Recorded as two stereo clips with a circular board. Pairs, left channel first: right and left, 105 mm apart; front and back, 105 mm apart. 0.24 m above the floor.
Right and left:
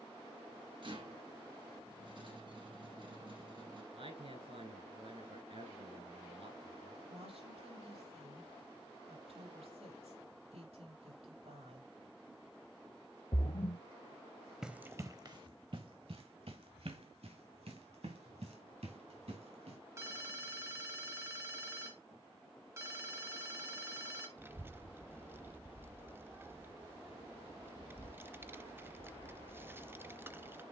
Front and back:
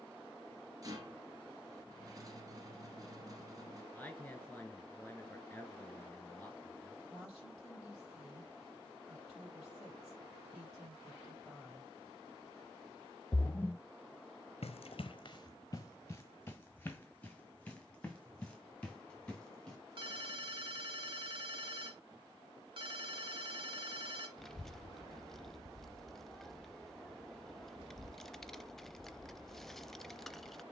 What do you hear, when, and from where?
0.8 s a rattle: 125° left, 1.9 m
3.9 s a man speaking: 75° left, 3.5 m
7.1 s a woman speaking: 95° left, 7 m
13.3 s a splash: 55° right, 0.6 m
14.6 s running footsteps: 5° left, 0.7 m; by 19.8 s 80° left, 4.5 m
20.0 s a ringtone: 150° left, 1.8 m
24.4 s a child speaking: 80° left, 0.5 m